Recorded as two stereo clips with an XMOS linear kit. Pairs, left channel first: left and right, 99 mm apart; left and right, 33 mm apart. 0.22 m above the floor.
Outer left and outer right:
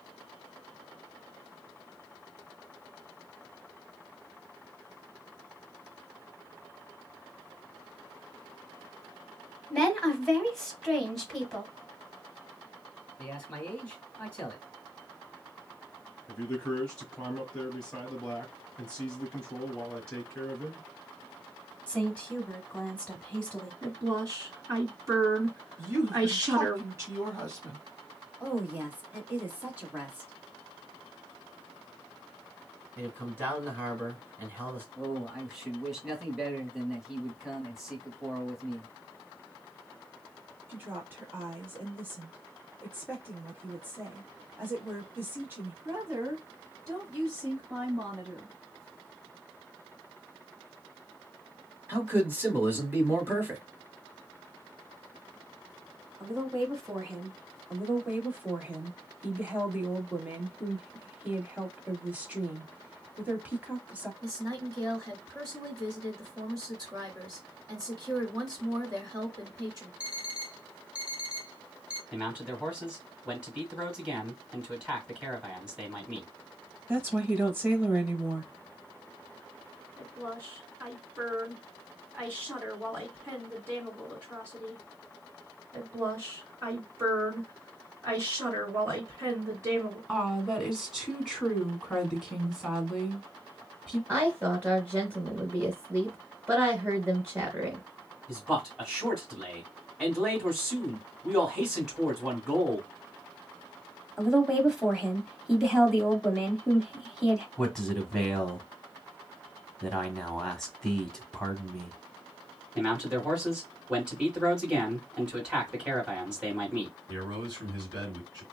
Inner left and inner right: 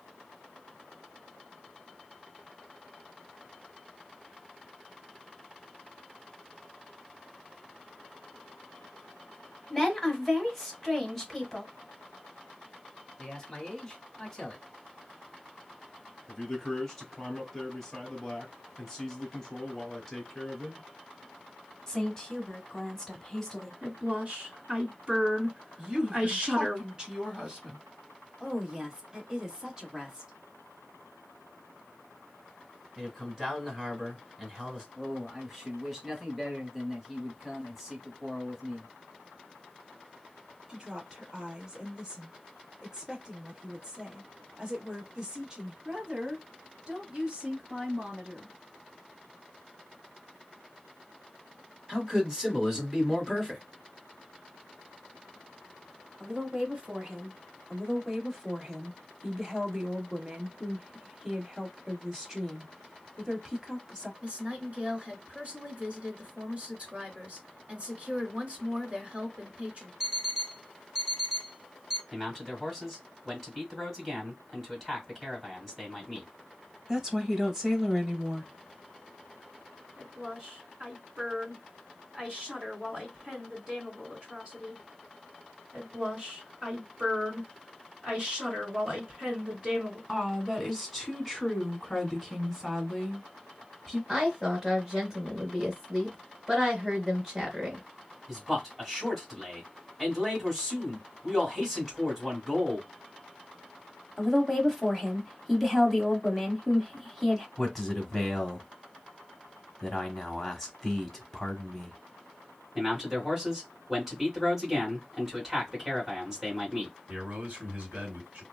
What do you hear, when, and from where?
9.7 s a woman speaking: 5° left (ahead or behind), 1.2 m
13.2 s a man speaking: 10° left (ahead or behind), 1.4 m
16.3 s a man speaking: 10° left (ahead or behind), 1.7 m
21.9 s a woman speaking: 15° left (ahead or behind), 1.2 m
23.8 s a woman speaking: 40° right (ahead or behind), 1.9 m
25.8 s a woman speaking: 30° right (ahead or behind), 1.6 m
28.4 s a woman speaking: 20° right (ahead or behind), 1.0 m
33.0 s a man speaking: 20° right (ahead or behind), 1.7 m
35.0 s a man speaking: 5° right (ahead or behind), 1.2 m
40.7 s a woman speaking: 20° right (ahead or behind), 1.0 m
45.8 s a woman speaking: 30° right (ahead or behind), 1.1 m
51.9 s a man speaking: 20° right (ahead or behind), 1.5 m
56.2 s a woman speaking: 35° right (ahead or behind), 1.3 m
57.7 s a woman speaking: 20° right (ahead or behind), 1.1 m
64.2 s a woman speaking: 45° right (ahead or behind), 2.0 m
70.0 s an alarm clock: 15° right (ahead or behind), 0.6 m
72.1 s a man speaking: 10° right (ahead or behind), 1.8 m
76.9 s a woman speaking: 20° right (ahead or behind), 1.1 m
80.0 s a woman speaking: 25° right (ahead or behind), 1.8 m
85.7 s a woman speaking: 30° right (ahead or behind), 1.7 m
90.1 s a woman speaking: 5° right (ahead or behind), 1.6 m
94.1 s a woman speaking: 20° right (ahead or behind), 1.0 m
98.3 s a man speaking: 5° right (ahead or behind), 1.6 m
104.2 s a woman speaking: 5° right (ahead or behind), 1.0 m
107.6 s a man speaking: 5° left (ahead or behind), 1.2 m
112.8 s a man speaking: 10° right (ahead or behind), 1.7 m
117.1 s a man speaking: 45° right (ahead or behind), 2 m